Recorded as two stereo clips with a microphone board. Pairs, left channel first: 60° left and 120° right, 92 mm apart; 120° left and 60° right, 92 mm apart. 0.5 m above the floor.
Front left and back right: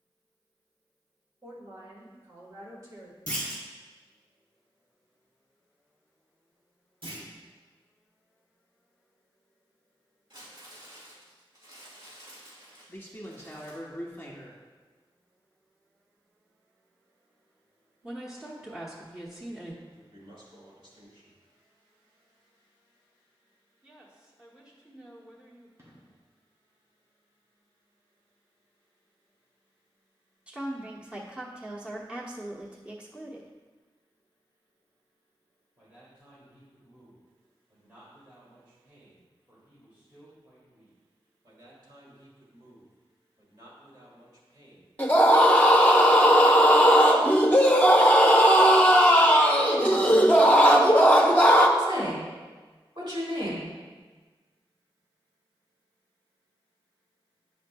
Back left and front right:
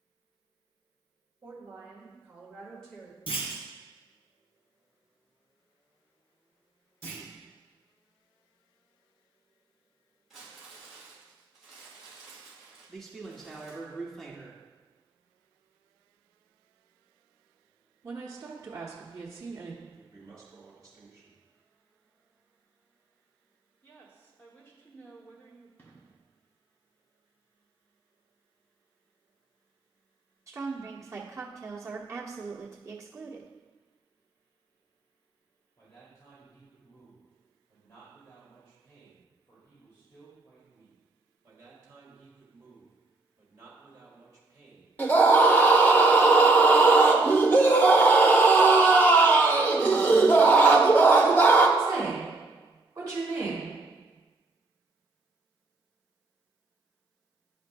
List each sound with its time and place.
1.4 s a woman speaking: 105° right, 1.9 m; by 3.2 s 170° right, 2 m
3.3 s a clunk: 135° left, 1.9 m
7.0 s a clunk: 120° right, 3.5 m
10.3 s crumpling: 150° right, 2.5 m
12.9 s a man speaking: 35° left, 1.1 m
18.0 s a woman speaking: 35° right, 0.9 m
19.8 s a man speaking: 105° right, 3 m
23.8 s a woman speaking: 170° left, 1.4 m
25.8 s an explosion: 175° right, 1.2 m
30.5 s a woman speaking: 50° right, 1.0 m
35.8 s a man speaking: 175° left, 1.8 m
41.4 s a man speaking: 100° right, 1.9 m
45.0 s a scream: 95° left, 0.7 m
51.8 s a woman speaking: 105° right, 2.5 m